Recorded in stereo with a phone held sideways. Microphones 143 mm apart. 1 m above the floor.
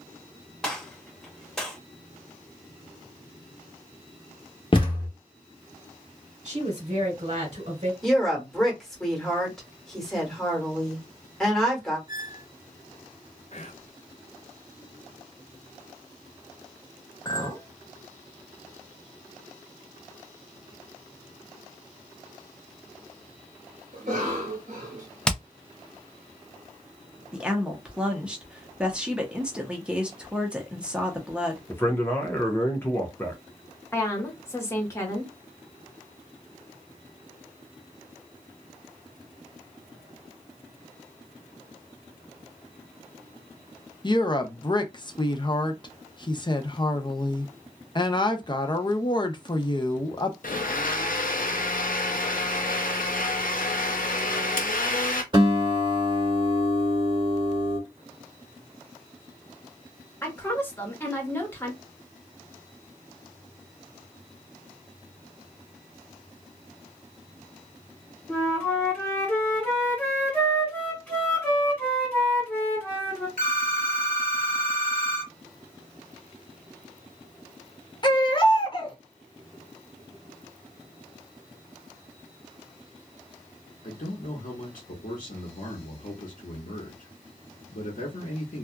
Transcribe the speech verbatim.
She was very glad to evict. You're a brick, sweetheart, he said heartily. And I've got... The animal plunged. Bathsheba instantly gazed towards it and saw the blood. The friend and I are going to walk back. I am, says Saint Kevin. You're a brick, sweetheart, he said heartily. And I've got a reward for you. A I promised them, and I've no time. I don't know how much the horse in the barn will help us to emerge, but if ever anything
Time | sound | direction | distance
0.6 | a gunshot | 5° left (ahead or behind) | 0.9 m
4.7 | a thud | 35° left (ahead or behind) | 0.8 m
6.5 | a woman speaking | 55° right (ahead or behind) | 1.6 m
8.0 | a woman speaking | 5° left (ahead or behind) | 1.5 m
12.1 | a squeak | 30° right (ahead or behind) | 1.5 m
13.5 | whispering | 50° left (ahead or behind) | 0.5 m
17.2 | a clink | 25° left (ahead or behind) | 1.0 m
23.9 | a cough | 60° right (ahead or behind) | 1.4 m
25.3 | hammering | 5° left (ahead or behind) | 0.6 m
27.3 | a woman speaking | 5° right (ahead or behind) | 0.7 m
31.7 | a man speaking | 15° left (ahead or behind) | 0.8 m
33.9 | a woman speaking | 20° left (ahead or behind) | 1.1 m
44.0 | a woman speaking | 30° left (ahead or behind) | 0.5 m
50.4 | a blender | 75° left (ahead or behind) | 0.6 m
55.3 | a guitar | 35° right (ahead or behind) | 0.9 m
60.2 | a woman speaking | 15° left (ahead or behind) | 1.1 m
68.3 | a flute | 10° left (ahead or behind) | 1.6 m
73.4 | a phone ringing | 75° right (ahead or behind) | 1.1 m
78.0 | a baby crying | 35° left (ahead or behind) | 1.0 m
83.8 | a man speaking | 65° left (ahead or behind) | 1.0 m